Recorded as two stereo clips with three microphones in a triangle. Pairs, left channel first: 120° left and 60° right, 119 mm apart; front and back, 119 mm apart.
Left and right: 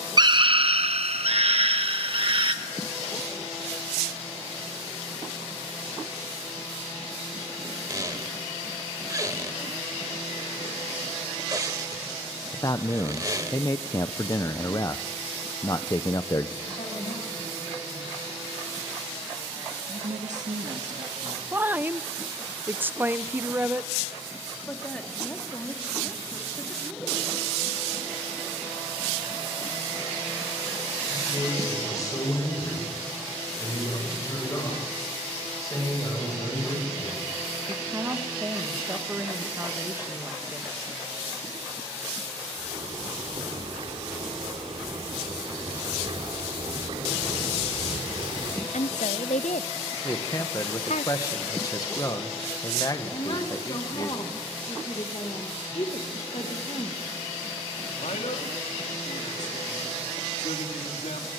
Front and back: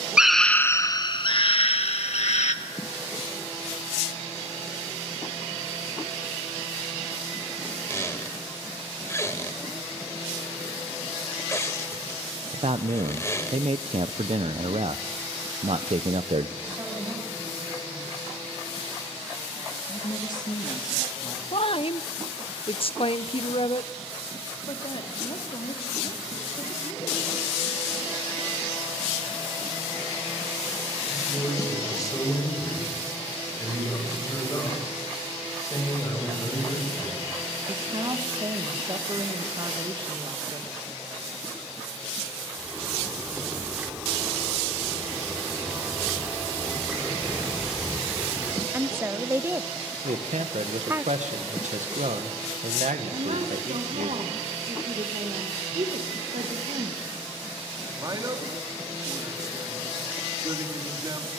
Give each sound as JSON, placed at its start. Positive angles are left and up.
{"t": 0.2, "sound": "a scream", "azimuth_deg": -100, "distance_m": 0.7}
{"t": 7.9, "sound": "a squeak", "azimuth_deg": -40, "distance_m": 1.5}
{"t": 12.5, "sound": "a man speaking", "azimuth_deg": 175, "distance_m": 0.6}
{"t": 16.6, "sound": "a woman speaking", "azimuth_deg": 110, "distance_m": 9.5}
{"t": 19.9, "sound": "a woman speaking", "azimuth_deg": -50, "distance_m": 2.5}
{"t": 21.5, "sound": "a woman speaking", "azimuth_deg": 10, "distance_m": 0.6}
{"t": 24.7, "sound": "a woman speaking", "azimuth_deg": 40, "distance_m": 3.0}
{"t": 31.1, "sound": "a man speaking", "azimuth_deg": 60, "distance_m": 9.5}
{"t": 37.7, "sound": "a woman speaking", "azimuth_deg": -130, "distance_m": 2.5}
{"t": 42.6, "sound": "a zipper", "azimuth_deg": -100, "distance_m": 3.5}
{"t": 48.7, "sound": "a woman speaking", "azimuth_deg": 110, "distance_m": 0.6}
{"t": 50.0, "sound": "a man speaking", "azimuth_deg": 180, "distance_m": 1.6}
{"t": 53.1, "sound": "a woman speaking", "azimuth_deg": 165, "distance_m": 2.5}
{"t": 58.0, "sound": "a man speaking", "azimuth_deg": 125, "distance_m": 2.5}